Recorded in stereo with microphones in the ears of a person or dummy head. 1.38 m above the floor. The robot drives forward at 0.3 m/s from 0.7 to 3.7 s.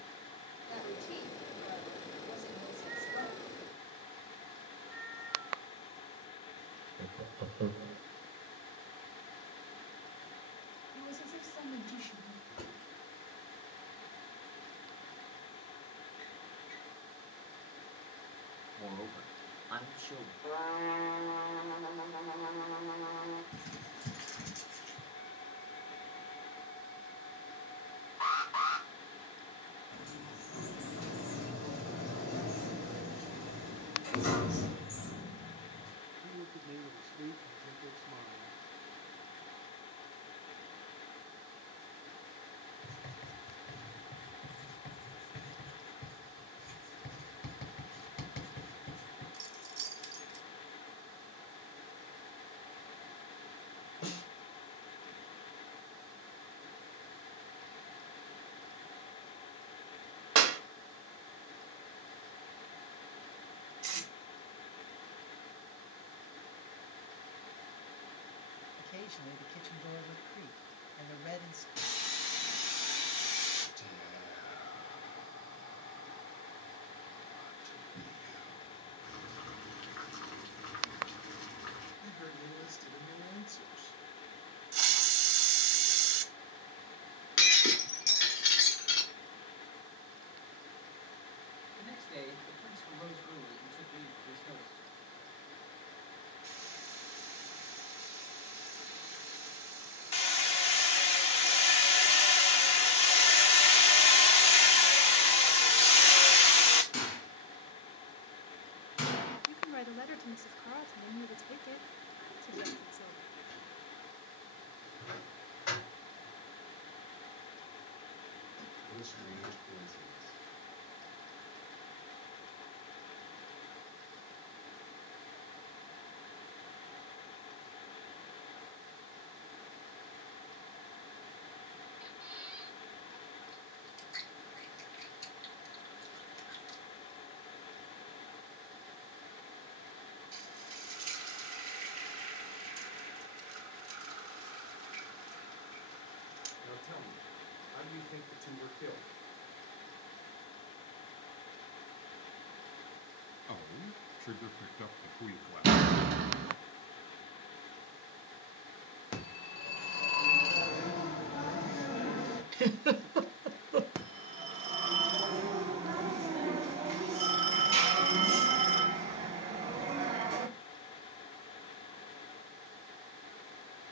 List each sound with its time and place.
0.7 s a woman speaking: 80° left, 4.5 m; by 3.4 s 70° left (ahead or behind), 5 m
2.6 s a cat meowing: 20° right (ahead or behind), 1.3 m; by 5.7 s 15° right (ahead or behind), 1.6 m
7.0 s laughter: 85° right, 0.6 m
10.9 s a woman speaking: 70° left (ahead or behind), 2 m
12.5 s a drawer: 70° left (ahead or behind), 4.5 m
18.8 s a man speaking: 10° right (ahead or behind), 1.1 m
20.4 s a trumpet: 45° left (ahead or behind), 2.5 m
23.5 s crumpling: 70° left (ahead or behind), 5 m
25.1 s a flute: 80° left, 1.4 m
28.2 s an alarm: 30° left (ahead or behind), 1.1 m
29.9 s a sliding door: 70° left (ahead or behind), 3.5 m
36.2 s a man speaking: 45° right (ahead or behind), 0.6 m
42.8 s writing: 70° left (ahead or behind), 5 m
49.3 s keys jangling: 65° right (ahead or behind), 1.4 m
54.0 s a snare drum: 85° left, 4.5 m
60.4 s a clap: 85° right, 0.8 m
63.8 s tape being pulled: 45° right (ahead or behind), 1.6 m
68.8 s a man speaking: 65° left (ahead or behind), 0.6 m
71.8 s sawing: 75° left (ahead or behind), 3 m
73.8 s whispering: 70° left (ahead or behind), 4 m
79.0 s boiling: 85° left, 3.5 m
82.0 s a man speaking: 85° left, 3 m
84.7 s a hiss: 75° right (ahead or behind), 0.8 m
87.4 s breaking glass: 70° left (ahead or behind), 2 m
91.8 s a man speaking: centre (ahead or behind), 1.4 m
96.4 s frying: 20° right (ahead or behind), 1.5 m
100.1 s hammering: 40° left (ahead or behind), 0.6 m
106.9 s a gunshot: 60° left (ahead or behind), 4 m
109.5 s a woman speaking: 70° left (ahead or behind), 0.6 m
112.2 s dishes clattering: 70° left (ahead or behind), 3.5 m
118.9 s a man speaking: 55° left (ahead or behind), 2.5 m
132.0 s a squeak: 10° right (ahead or behind), 0.9 m
133.9 s chewing: 15° left (ahead or behind), 0.9 m
140.3 s frying: 45° right (ahead or behind), 1.5 m
146.6 s a man speaking: 85° left, 4.5 m
153.5 s a man speaking: 70° left (ahead or behind), 0.8 m
155.6 s a door slam: 55° right (ahead or behind), 0.9 m
159.1 s a phone ringing: 60° left (ahead or behind), 1.9 m
162.5 s a giggle: 60° right (ahead or behind), 0.5 m
163.9 s a phone ringing: 35° right (ahead or behind), 0.8 m